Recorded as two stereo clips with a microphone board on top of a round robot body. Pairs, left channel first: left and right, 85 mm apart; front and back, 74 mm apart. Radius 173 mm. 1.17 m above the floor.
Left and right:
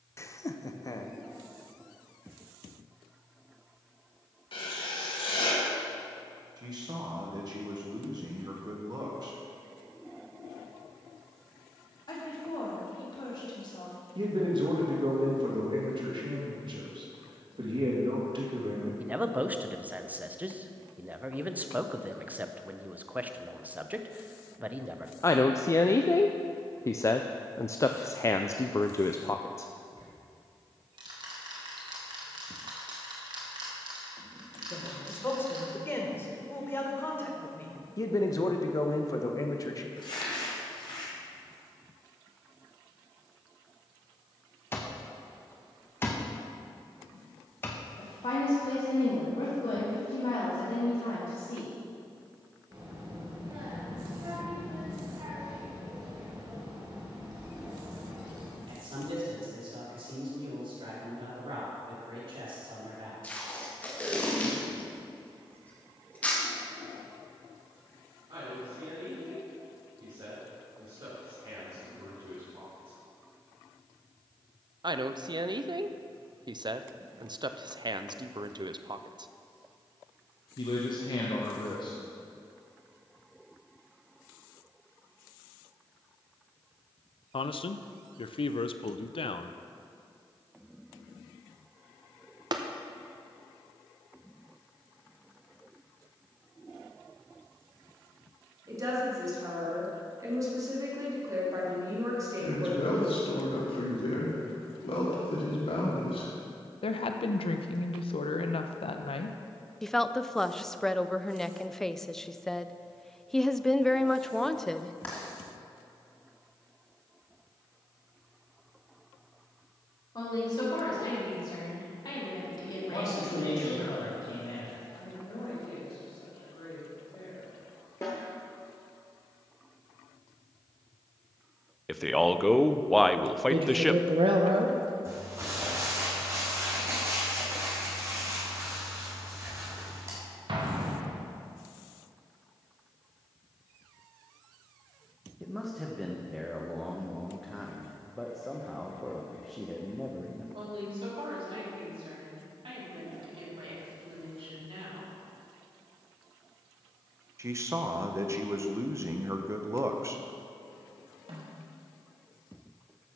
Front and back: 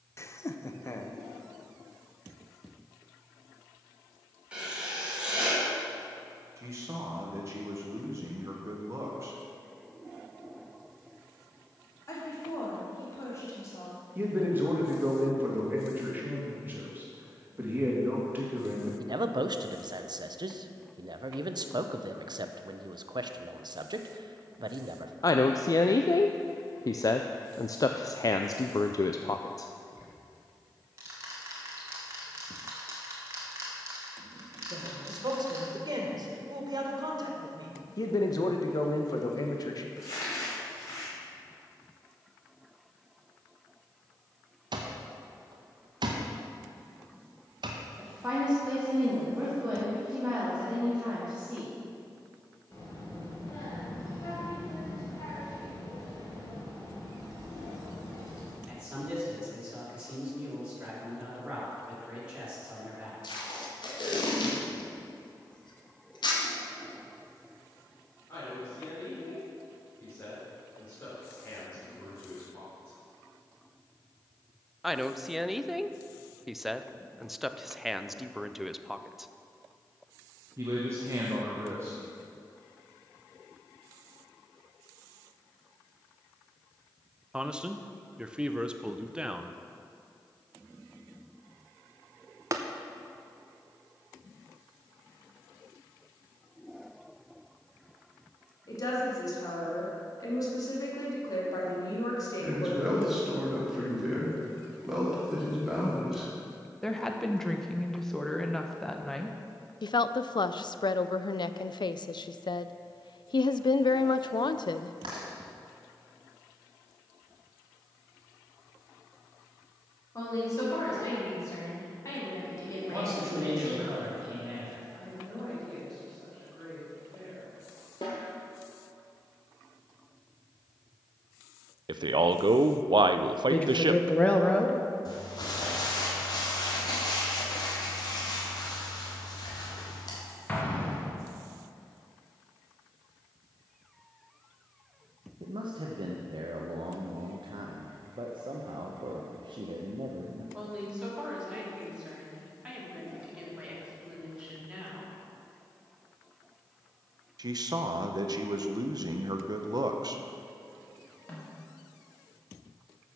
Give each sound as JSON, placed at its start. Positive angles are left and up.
{"t": 0.2, "sound": "laughter", "azimuth_deg": 40, "distance_m": 0.8}
{"t": 4.5, "sound": "writing", "azimuth_deg": 105, "distance_m": 2.5}
{"t": 6.6, "sound": "a man speaking", "azimuth_deg": -130, "distance_m": 1.4}
{"t": 12.1, "sound": "a woman speaking", "azimuth_deg": 50, "distance_m": 3.0}
{"t": 14.2, "sound": "a man speaking", "azimuth_deg": -115, "distance_m": 2.5}
{"t": 19.0, "sound": "a man speaking", "azimuth_deg": -160, "distance_m": 0.8}
{"t": 25.2, "sound": "a woman speaking", "azimuth_deg": 35, "distance_m": 0.5}
{"t": 29.9, "sound": "ticking", "azimuth_deg": -125, "distance_m": 1.8}
{"t": 34.7, "sound": "a man speaking", "azimuth_deg": 155, "distance_m": 1.9}
{"t": 38.0, "sound": "a man speaking", "azimuth_deg": 40, "distance_m": 1.0}
{"t": 40.0, "sound": "crumpling", "azimuth_deg": 50, "distance_m": 1.8}
{"t": 44.7, "sound": "an alarm clock", "azimuth_deg": 155, "distance_m": 0.7}
{"t": 48.0, "sound": "a woman speaking", "azimuth_deg": 100, "distance_m": 2.0}
{"t": 52.7, "sound": "a child speaking", "azimuth_deg": -45, "distance_m": 4.5}
{"t": 58.7, "sound": "a man speaking", "azimuth_deg": -105, "distance_m": 4.5}
{"t": 63.2, "sound": "tape being pulled", "azimuth_deg": 15, "distance_m": 1.9}
{"t": 68.3, "sound": "a woman speaking", "azimuth_deg": -65, "distance_m": 4.0}
{"t": 74.8, "sound": "a woman speaking", "azimuth_deg": -95, "distance_m": 0.7}
{"t": 80.6, "sound": "a man speaking", "azimuth_deg": 125, "distance_m": 1.0}
{"t": 87.3, "sound": "a man speaking", "azimuth_deg": 100, "distance_m": 0.6}
{"t": 92.5, "sound": "tapping", "azimuth_deg": -130, "distance_m": 0.7}
{"t": 98.7, "sound": "a woman speaking", "azimuth_deg": -40, "distance_m": 2.5}
{"t": 102.4, "sound": "a man speaking", "azimuth_deg": 95, "distance_m": 2.5}
{"t": 106.8, "sound": "a woman speaking", "azimuth_deg": 85, "distance_m": 0.7}
{"t": 109.8, "sound": "a woman speaking", "azimuth_deg": 5, "distance_m": 0.5}
{"t": 115.0, "sound": "writing", "azimuth_deg": 160, "distance_m": 1.6}
{"t": 120.2, "sound": "a woman speaking", "azimuth_deg": 50, "distance_m": 3.5}
{"t": 122.9, "sound": "a man speaking", "azimuth_deg": 120, "distance_m": 2.5}
{"t": 124.9, "sound": "a woman speaking", "azimuth_deg": 80, "distance_m": 3.5}
{"t": 128.0, "sound": "a snare drum", "azimuth_deg": 30, "distance_m": 0.9}
{"t": 131.9, "sound": "a man speaking", "azimuth_deg": 180, "distance_m": 0.5}
{"t": 133.5, "sound": "a man speaking", "azimuth_deg": -75, "distance_m": 0.9}
{"t": 135.1, "sound": "crumpling", "azimuth_deg": -30, "distance_m": 2.0}
{"t": 140.5, "sound": "an explosion", "azimuth_deg": -70, "distance_m": 1.9}
{"t": 145.4, "sound": "a man speaking", "azimuth_deg": 180, "distance_m": 0.8}
{"t": 150.5, "sound": "a woman speaking", "azimuth_deg": -105, "distance_m": 3.5}
{"t": 157.4, "sound": "a man speaking", "azimuth_deg": -150, "distance_m": 0.9}
{"t": 161.3, "sound": "a snare drum", "azimuth_deg": -70, "distance_m": 2.0}